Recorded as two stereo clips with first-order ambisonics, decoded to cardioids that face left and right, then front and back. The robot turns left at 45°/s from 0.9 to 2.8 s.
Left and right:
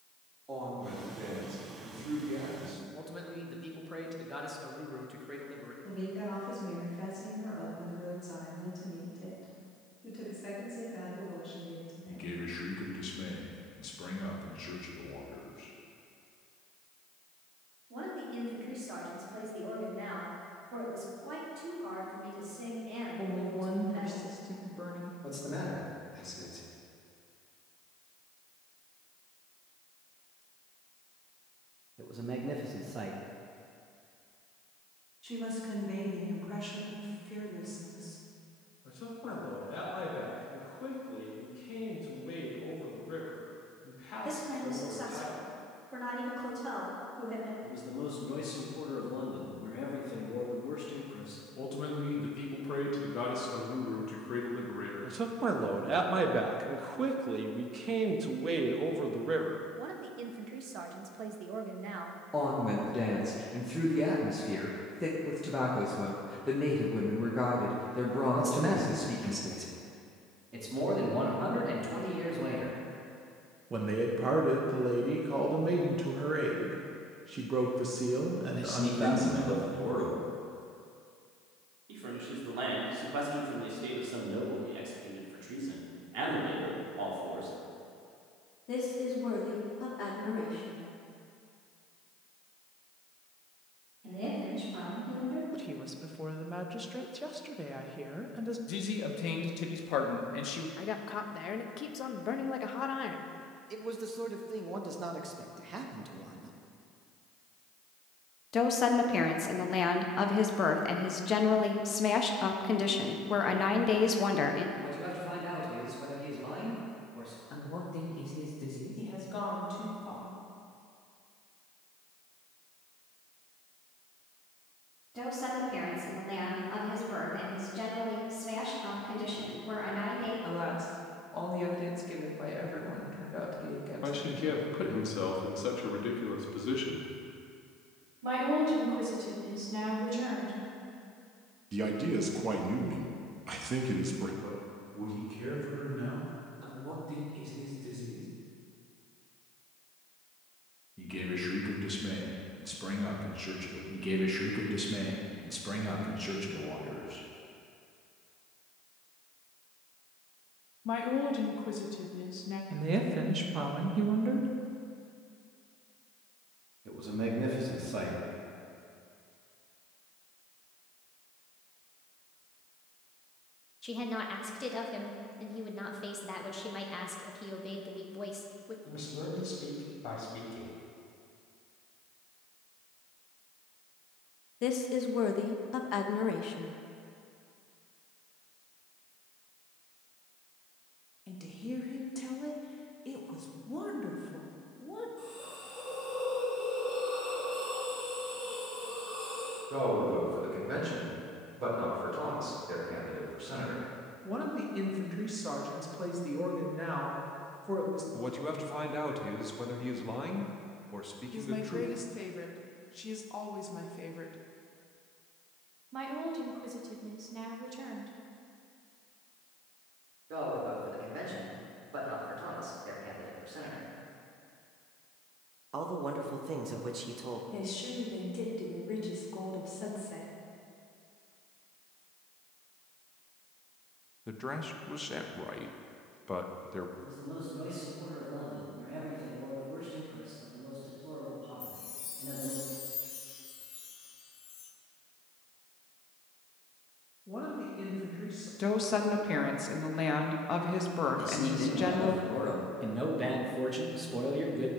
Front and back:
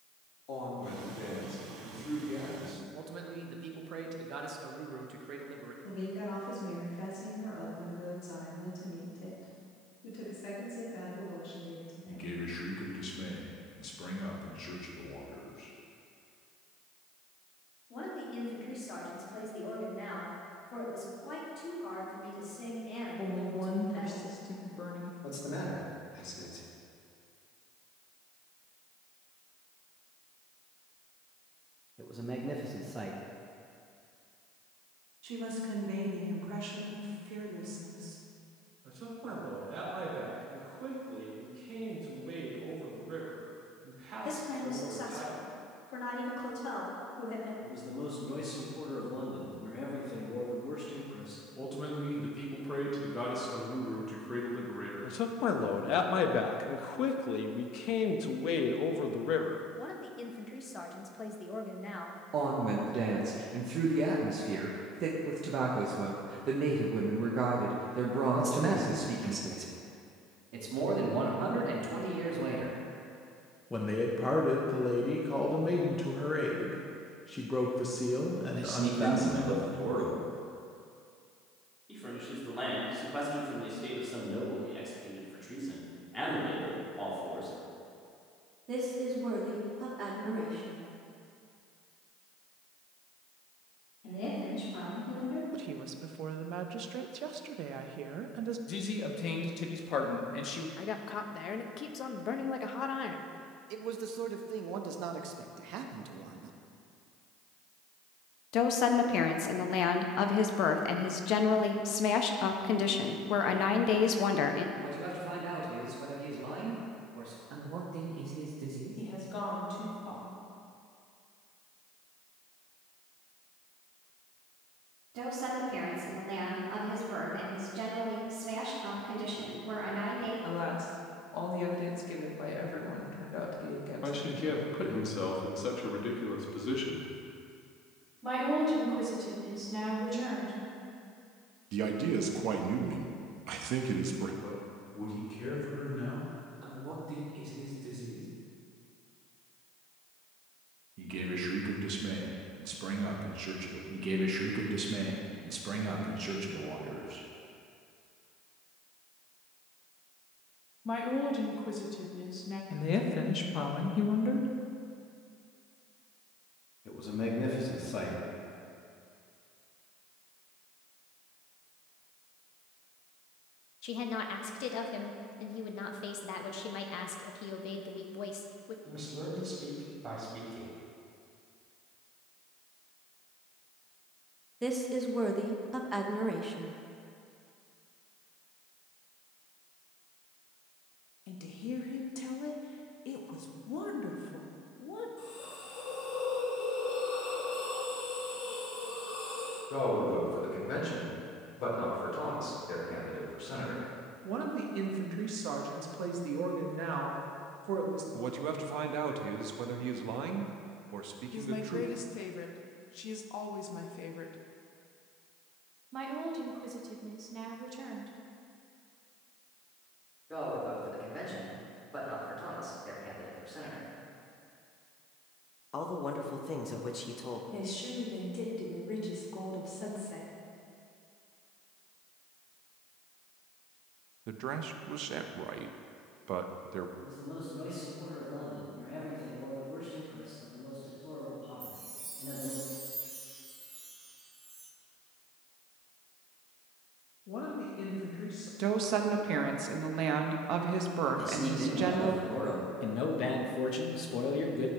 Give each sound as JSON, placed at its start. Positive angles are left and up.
{"t": 0.5, "sound": "a woman speaking", "azimuth_deg": -20, "distance_m": 2.0}
{"t": 2.9, "sound": "a man speaking", "azimuth_deg": 180, "distance_m": 0.8}
{"t": 5.8, "sound": "a woman speaking", "azimuth_deg": 0, "distance_m": 1.9}
{"t": 12.1, "sound": "a man speaking", "azimuth_deg": 50, "distance_m": 1.4}
{"t": 17.9, "sound": "a woman speaking", "azimuth_deg": -55, "distance_m": 2.5}
{"t": 23.2, "sound": "a woman speaking", "azimuth_deg": 0, "distance_m": 0.7}
{"t": 25.2, "sound": "a man speaking", "azimuth_deg": 10, "distance_m": 2.0}
{"t": 32.0, "sound": "a man speaking", "azimuth_deg": -110, "distance_m": 0.6}
{"t": 35.2, "sound": "a woman speaking", "azimuth_deg": -170, "distance_m": 1.8}
{"t": 38.8, "sound": "a man speaking", "azimuth_deg": 135, "distance_m": 2.5}
{"t": 44.2, "sound": "a woman speaking", "azimuth_deg": -15, "distance_m": 1.9}
{"t": 47.6, "sound": "a man speaking", "azimuth_deg": 55, "distance_m": 1.2}
{"t": 51.6, "sound": "a man speaking", "azimuth_deg": 75, "distance_m": 0.8}
{"t": 55.0, "sound": "a man speaking", "azimuth_deg": -30, "distance_m": 0.6}
{"t": 59.8, "sound": "a woman speaking", "azimuth_deg": -70, "distance_m": 0.7}
{"t": 62.3, "sound": "a woman speaking", "azimuth_deg": 175, "distance_m": 0.7}
{"t": 68.4, "sound": "a man speaking", "azimuth_deg": -150, "distance_m": 0.7}
{"t": 70.5, "sound": "a man speaking", "azimuth_deg": -160, "distance_m": 1.8}
{"t": 73.7, "sound": "a man speaking", "azimuth_deg": -65, "distance_m": 0.6}
{"t": 78.5, "sound": "a man speaking", "azimuth_deg": 180, "distance_m": 2.0}
{"t": 81.9, "sound": "a man speaking", "azimuth_deg": -90, "distance_m": 2.0}
{"t": 88.7, "sound": "a woman speaking", "azimuth_deg": 130, "distance_m": 1.7}
{"t": 94.0, "sound": "a woman speaking", "azimuth_deg": -35, "distance_m": 1.7}
{"t": 95.5, "sound": "a woman speaking", "azimuth_deg": -175, "distance_m": 0.5}
{"t": 98.7, "sound": "a man speaking", "azimuth_deg": 50, "distance_m": 0.8}
{"t": 100.8, "sound": "a woman speaking", "azimuth_deg": 45, "distance_m": 0.5}
{"t": 103.7, "sound": "a man speaking", "azimuth_deg": -150, "distance_m": 0.7}
{"t": 108.5, "sound": "a woman speaking", "azimuth_deg": 30, "distance_m": 0.6}
{"t": 114.8, "sound": "a man speaking", "azimuth_deg": -160, "distance_m": 1.4}
{"t": 117.5, "sound": "a man speaking", "azimuth_deg": 145, "distance_m": 1.1}
{"t": 119.0, "sound": "a woman speaking", "azimuth_deg": 35, "distance_m": 1.9}
{"t": 125.1, "sound": "a woman speaking", "azimuth_deg": -165, "distance_m": 2.0}
{"t": 130.4, "sound": "a woman speaking", "azimuth_deg": 15, "distance_m": 1.2}
{"t": 134.0, "sound": "a man speaking", "azimuth_deg": 50, "distance_m": 1.1}
{"t": 138.2, "sound": "a woman speaking", "azimuth_deg": -95, "distance_m": 2.5}
{"t": 141.7, "sound": "a man speaking", "azimuth_deg": -150, "distance_m": 0.8}
{"t": 144.4, "sound": "a man speaking", "azimuth_deg": -50, "distance_m": 2.5}
{"t": 146.6, "sound": "a man speaking", "azimuth_deg": -135, "distance_m": 2.5}
{"t": 151.0, "sound": "a man speaking", "azimuth_deg": 180, "distance_m": 1.1}
{"t": 153.9, "sound": "a man speaking", "azimuth_deg": -175, "distance_m": 1.0}
{"t": 160.8, "sound": "a woman speaking", "azimuth_deg": 65, "distance_m": 0.7}
{"t": 162.7, "sound": "a woman speaking", "azimuth_deg": -40, "distance_m": 0.7}
{"t": 166.8, "sound": "a man speaking", "azimuth_deg": -50, "distance_m": 1.4}
{"t": 173.8, "sound": "a woman speaking", "azimuth_deg": 15, "distance_m": 0.8}
{"t": 178.8, "sound": "a man speaking", "azimuth_deg": 120, "distance_m": 2.0}
{"t": 184.6, "sound": "a woman speaking", "azimuth_deg": 100, "distance_m": 0.6}
{"t": 191.3, "sound": "a woman speaking", "azimuth_deg": 10, "distance_m": 1.0}
{"t": 195.2, "sound": "a hiss", "azimuth_deg": -10, "distance_m": 2.5}
{"t": 199.7, "sound": "a man speaking", "azimuth_deg": -40, "distance_m": 3.0}
{"t": 204.2, "sound": "a woman speaking", "azimuth_deg": -175, "distance_m": 1.0}
{"t": 208.1, "sound": "a man speaking", "azimuth_deg": 175, "distance_m": 0.7}
{"t": 211.3, "sound": "a woman speaking", "azimuth_deg": 25, "distance_m": 0.7}
{"t": 215.9, "sound": "a woman speaking", "azimuth_deg": -135, "distance_m": 0.8}
{"t": 220.3, "sound": "a man speaking", "azimuth_deg": -90, "distance_m": 2.5}
{"t": 225.7, "sound": "a man speaking", "azimuth_deg": -50, "distance_m": 0.7}
{"t": 227.5, "sound": "a woman speaking", "azimuth_deg": 45, "distance_m": 1.5}
{"t": 234.3, "sound": "a man speaking", "azimuth_deg": 170, "distance_m": 0.5}
{"t": 237.0, "sound": "a man speaking", "azimuth_deg": -45, "distance_m": 1.6}
{"t": 241.6, "sound": "a chime", "azimuth_deg": 105, "distance_m": 0.9}
{"t": 247.3, "sound": "a woman speaking", "azimuth_deg": 10, "distance_m": 1.0}
{"t": 248.6, "sound": "a woman speaking", "azimuth_deg": 150, "distance_m": 0.7}
{"t": 251.2, "sound": "a man speaking", "azimuth_deg": 85, "distance_m": 1.3}
{"t": 252.8, "sound": "a man speaking", "azimuth_deg": -15, "distance_m": 0.9}